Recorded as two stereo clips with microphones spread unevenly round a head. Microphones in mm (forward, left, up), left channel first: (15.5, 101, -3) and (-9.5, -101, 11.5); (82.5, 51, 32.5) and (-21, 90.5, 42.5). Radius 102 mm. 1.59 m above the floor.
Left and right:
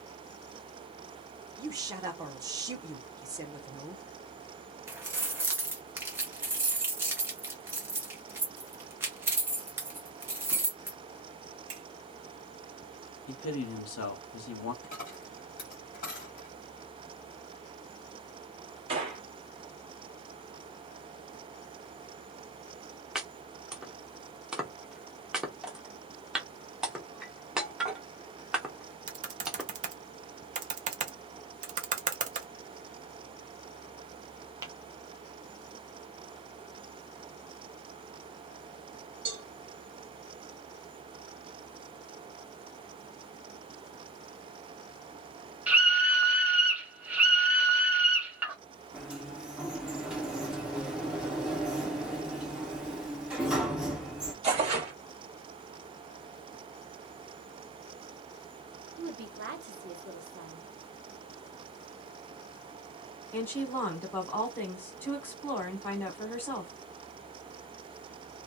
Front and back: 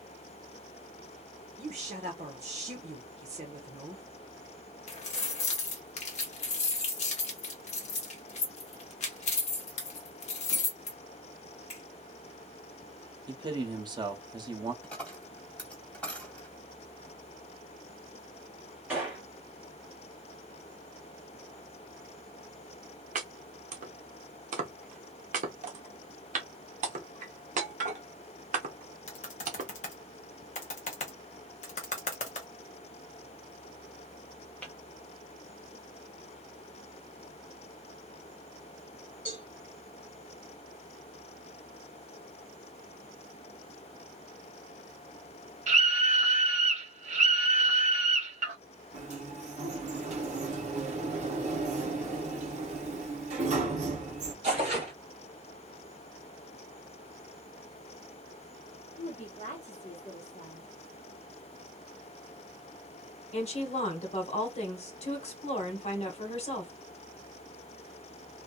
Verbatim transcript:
You shut up or I'll shoot you, he said with an oath. He pitied himself as he walked. And she longed above all things to explore and find out for herself.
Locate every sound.
1.6 s a woman speaking: 165° right, 0.8 m
4.9 s keys jangling: 20° right, 0.8 m
11.7 s a finger snap: 85° right, 1.6 m
13.3 s a man speaking: 110° left, 0.8 m
14.8 s a dropped coin: 60° left, 1.4 m
18.9 s a gunshot: 135° right, 1.2 m
23.1 s chopping: 175° left, 0.6 m
29.1 s typing on a keyboard: 50° right, 0.6 m
34.6 s tapping: 105° right, 0.6 m
39.2 s a cowbell: 130° right, 1.7 m
45.7 s a scream: straight behind, 0.9 m
48.9 s a sliding door: straight behind, 0.6 m
54.4 s tearing paper: 150° right, 1.3 m
59.0 s a woman speaking: 75° right, 0.9 m
63.3 s a woman speaking: straight ahead, 1.2 m